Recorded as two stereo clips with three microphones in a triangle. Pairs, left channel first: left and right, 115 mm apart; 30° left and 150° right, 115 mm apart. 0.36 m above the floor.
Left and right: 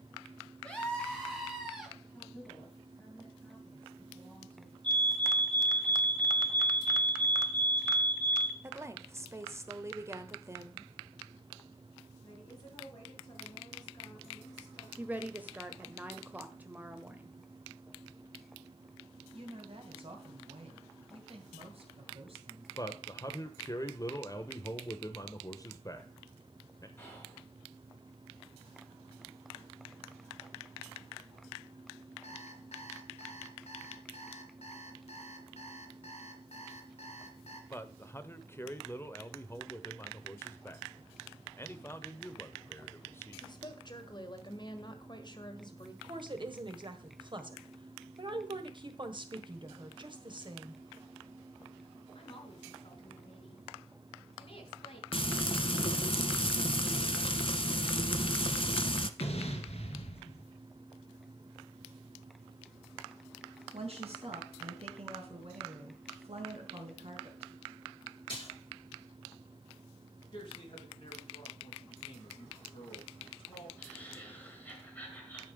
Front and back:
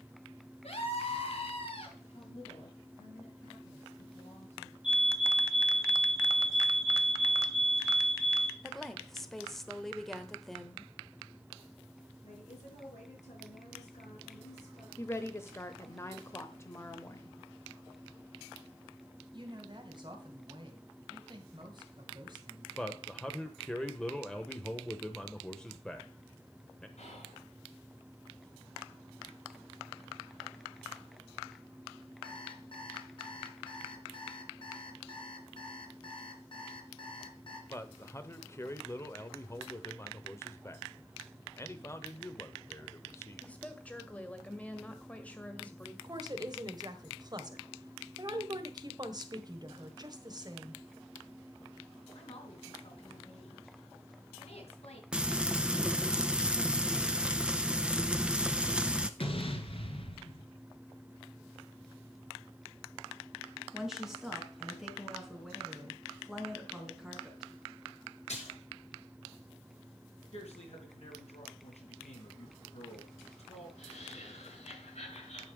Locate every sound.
0.6 s a scream: 10° left, 2.5 m; by 1.9 s straight ahead, 4 m
2.0 s a woman speaking: 15° left, 4.5 m
4.8 s a fire alarm: 70° right, 3.5 m
8.6 s a woman speaking: 55° right, 1.0 m
12.2 s a woman speaking: 35° left, 5.5 m
15.0 s a woman speaking: 25° right, 1.0 m
19.3 s a woman speaking: 110° right, 2.5 m
22.8 s a man speaking: 110° left, 1.0 m
27.0 s whispering: 20° left, 4.5 m
32.2 s an alarm clock: 70° left, 2.5 m
37.7 s a man speaking: 55° left, 0.9 m
43.4 s a woman speaking: 100° left, 1.7 m
46.0 s a woman speaking: 115° right, 1.4 m
52.1 s a woman speaking: 55° left, 3.5 m
55.1 s frying: 130° left, 0.7 m
59.2 s an explosion: 65° left, 2.0 m
63.7 s a woman speaking: 65° right, 3.5 m
68.3 s a splash: 45° left, 6.5 m
70.3 s a man speaking: 50° left, 4.5 m
73.8 s laughter: 15° left, 4.5 m